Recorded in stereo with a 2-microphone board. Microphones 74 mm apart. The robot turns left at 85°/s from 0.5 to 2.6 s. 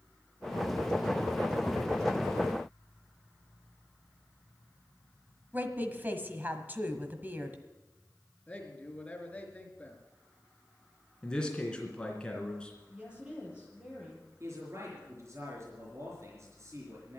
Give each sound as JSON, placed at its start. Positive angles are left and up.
{"t": 5.5, "sound": "a woman speaking", "side_deg": -25, "distance_m": 1.5}
{"t": 8.5, "sound": "a man speaking", "side_deg": 15, "distance_m": 3.5}
{"t": 11.2, "sound": "a man speaking", "side_deg": 10, "distance_m": 3.0}
{"t": 12.9, "sound": "a woman speaking", "side_deg": -15, "distance_m": 7.0}
{"t": 14.4, "sound": "a man speaking", "side_deg": -40, "distance_m": 4.5}